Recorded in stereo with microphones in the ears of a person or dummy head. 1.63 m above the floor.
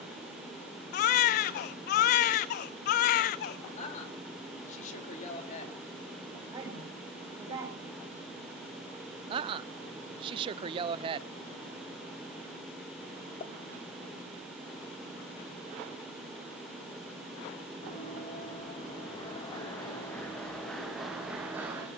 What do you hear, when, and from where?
0.9 s a baby crying: 50° left (ahead or behind), 0.6 m
3.8 s a woman speaking: 45° left (ahead or behind), 4.5 m
6.5 s a woman speaking: 20° right (ahead or behind), 9.5 m
9.3 s a woman speaking: 30° right (ahead or behind), 0.7 m
13.4 s a pop: 40° left (ahead or behind), 1.5 m
17.8 s running footsteps: 45° left (ahead or behind), 5 m; by 21.9 s 15° right (ahead or behind), 4.5 m